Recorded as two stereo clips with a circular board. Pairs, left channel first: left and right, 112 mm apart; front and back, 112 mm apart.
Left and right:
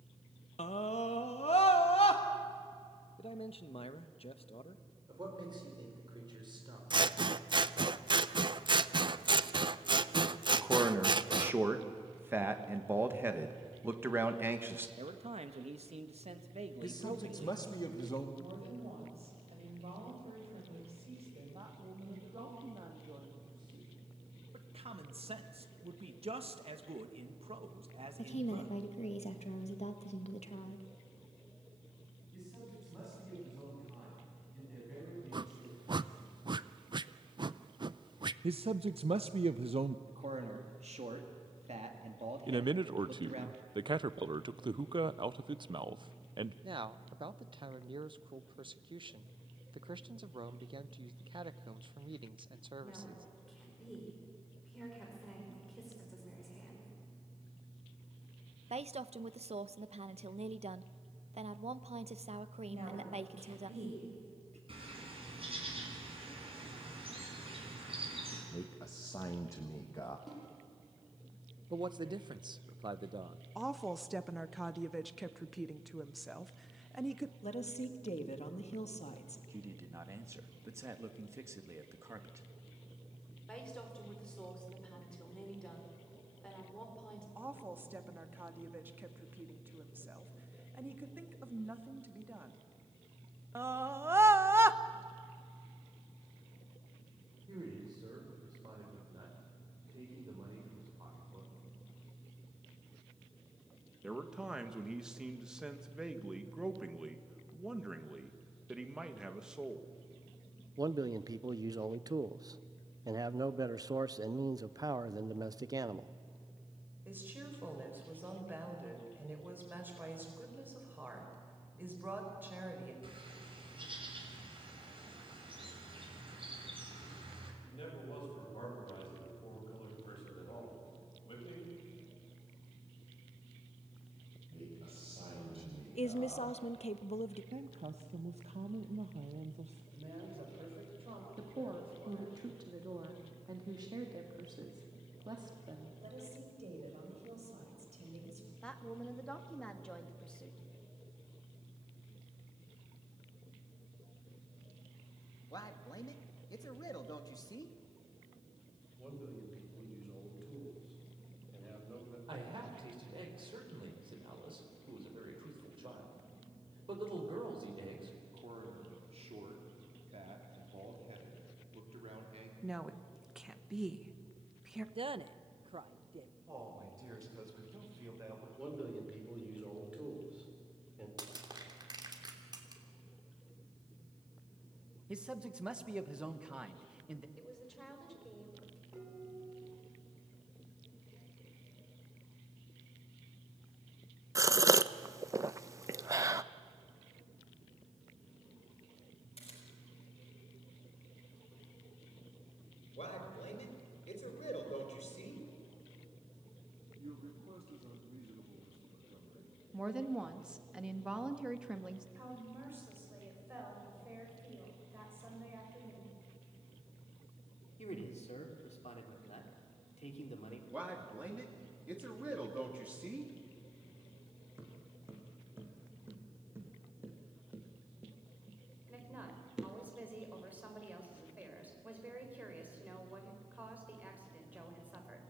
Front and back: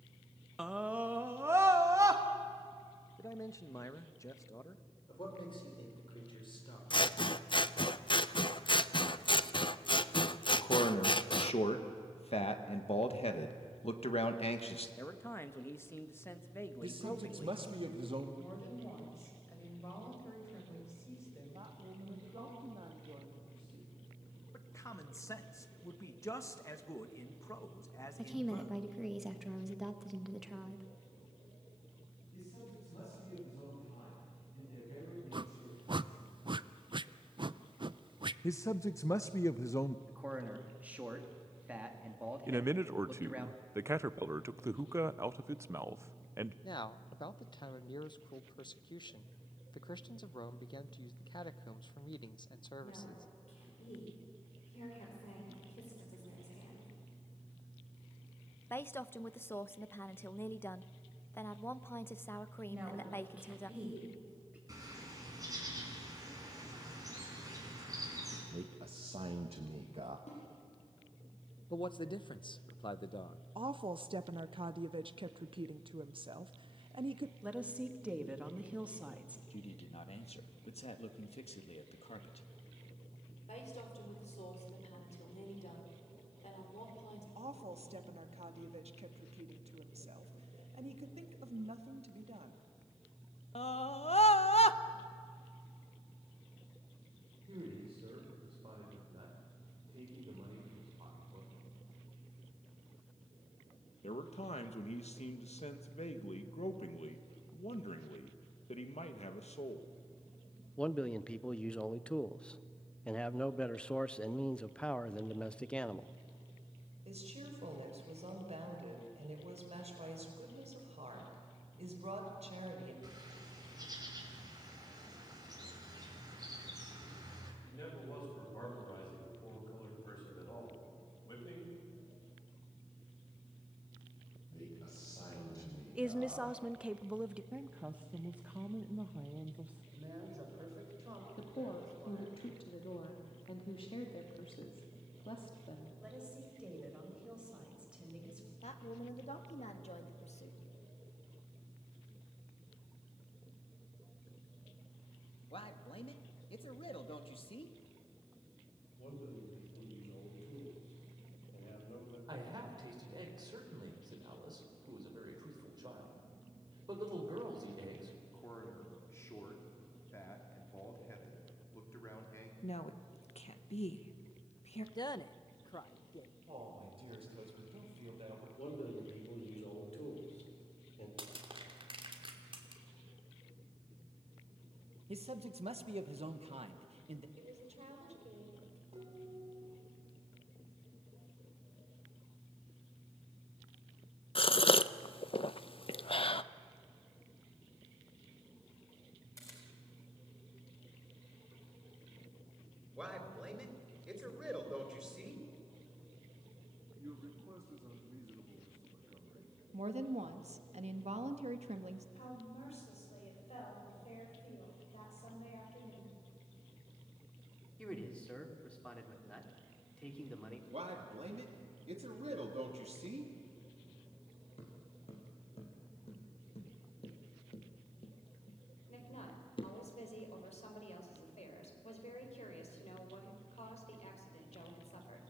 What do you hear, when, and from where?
0.6 s a scream: 95° left, 0.8 m; by 2.2 s 120° left, 1.6 m
3.2 s a man speaking: 60° left, 0.9 m
5.1 s a man speaking: 40° right, 5.5 m
6.9 s scissors: 45° right, 0.5 m
10.5 s a man speaking: 20° right, 1.7 m
15.0 s a man speaking: 70° right, 1.3 m
16.8 s a man speaking: 145° left, 2.5 m
18.4 s a woman speaking: 65° right, 6 m
21.5 s a woman speaking: 135° right, 2 m
24.5 s a man speaking: 65° right, 1.6 m
28.2 s a woman speaking: 90° left, 1.9 m
32.3 s a man speaking: 5° right, 9 m
35.3 s a whoosh: 135° right, 0.5 m
38.4 s a man speaking: 65° right, 0.5 m
40.1 s a man speaking: 105° right, 2.5 m
42.5 s a man speaking: 120° right, 0.6 m
46.6 s a man speaking: 45° right, 0.7 m
52.8 s a woman speaking: straight ahead, 5 m
58.7 s a woman speaking: 70° right, 0.7 m
62.7 s a woman speaking: 100° right, 7 m
64.7 s a bird: 125° right, 5 m
68.5 s a man speaking: 155° left, 1.5 m
70.3 s a snare drum: straight ahead, 7 m
71.7 s a man speaking: 45° right, 0.8 m
73.5 s a woman speaking: straight behind, 0.6 m
77.4 s a woman speaking: 100° left, 1.8 m
79.5 s a man speaking: 25° right, 1.5 m
83.5 s a woman speaking: 10° left, 4.5 m
87.3 s a woman speaking: 160° right, 1.8 m
93.5 s a scream: 20° right, 1.0 m
97.5 s a man speaking: 140° right, 4 m
104.0 s a man speaking: 5° right, 1.6 m
110.8 s a man speaking: 75° right, 0.7 m
117.0 s a woman speaking: 160° right, 4.5 m
123.0 s a bird: 130° right, 4 m
127.6 s a man speaking: 50° left, 8.5 m
134.5 s a man speaking: 55° right, 7.5 m
135.9 s a woman speaking: 100° left, 0.8 m
137.5 s a woman speaking: 105° right, 0.9 m
139.9 s a man speaking: 120° right, 6 m
141.4 s a woman speaking: 35° right, 1.9 m
146.0 s a woman speaking: 100° right, 5 m
148.6 s a woman speaking: 10° left, 1.9 m
155.5 s a man speaking: 35° left, 1.5 m
159.0 s a man speaking: 5° right, 6 m
162.3 s a man speaking: 130° right, 4 m
168.2 s a man speaking: 65° right, 3.5 m
172.6 s a woman speaking: 5° right, 1.3 m
174.9 s a woman speaking: 50° right, 0.7 m
176.5 s a man speaking: 150° right, 6 m
178.6 s a man speaking: 10° right, 5.5 m
181.2 s crushing: 140° right, 2.5 m
185.1 s a man speaking: 170° right, 1.5 m
187.4 s a woman speaking: straight behind, 4.5 m
188.9 s dishes clattering: 155° right, 7.5 m
194.3 s a gasp: 30° right, 0.5 m
199.4 s a camera shutter: 60° left, 4.5 m
203.0 s a man speaking: 95° left, 3.5 m
207.0 s a man speaking: 115° right, 2.5 m
209.7 s a woman speaking: 170° right, 1.5 m
212.2 s a woman speaking: 20° right, 6 m
217.8 s a man speaking: 80° left, 3 m
220.7 s a man speaking: 165° right, 3 m
224.6 s footsteps: 20° right, 4.5 m; by 229.7 s 5° right, 1.7 m
228.9 s a woman speaking: 15° right, 4 m